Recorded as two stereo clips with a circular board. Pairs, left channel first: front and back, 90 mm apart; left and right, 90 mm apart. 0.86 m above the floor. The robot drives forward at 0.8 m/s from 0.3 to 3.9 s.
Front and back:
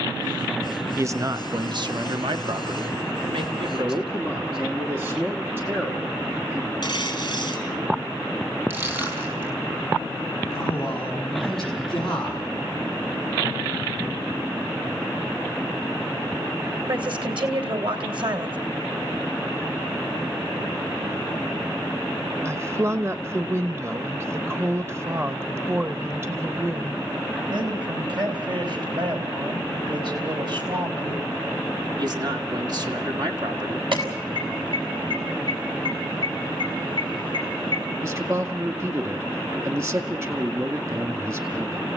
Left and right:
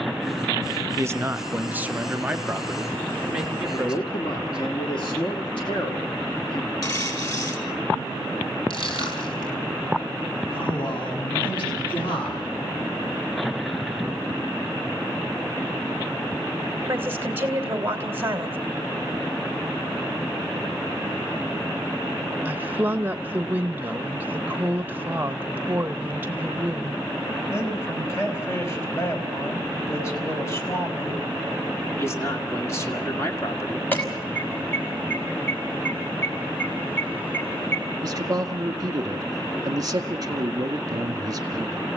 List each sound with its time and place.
1.0 s a man speaking: 135° right, 0.8 m; by 4.6 s 170° right, 3 m
3.7 s a man speaking: 110° left, 1.6 m; by 6.7 s 115° left, 1.6 m
6.8 s a dropped coin: 40° left, 5.5 m
8.7 s crushing: 115° left, 6 m
10.5 s a man speaking: 85° left, 6 m
16.9 s a woman speaking: 155° right, 2.5 m
22.4 s a woman speaking: 145° right, 1.1 m
27.5 s a man speaking: 150° left, 4.5 m
32.0 s a man speaking: 145° left, 2.5 m
33.9 s an alarm: 160° left, 5 m
38.0 s a man speaking: 130° right, 1.8 m